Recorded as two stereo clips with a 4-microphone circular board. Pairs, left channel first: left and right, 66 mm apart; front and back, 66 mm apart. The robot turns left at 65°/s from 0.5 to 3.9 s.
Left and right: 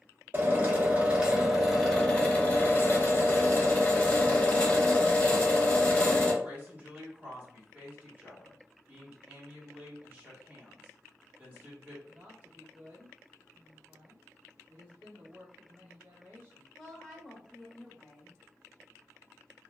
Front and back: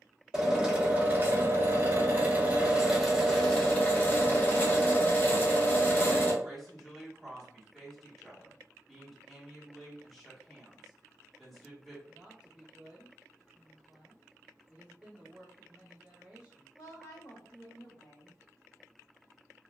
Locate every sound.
0.3 s a drill: 105° right, 0.8 m; by 6.3 s 35° left, 0.8 m
6.4 s a woman speaking: 85° right, 1.2 m
12.1 s a woman speaking: 115° right, 0.7 m
16.8 s a woman speaking: straight ahead, 1.6 m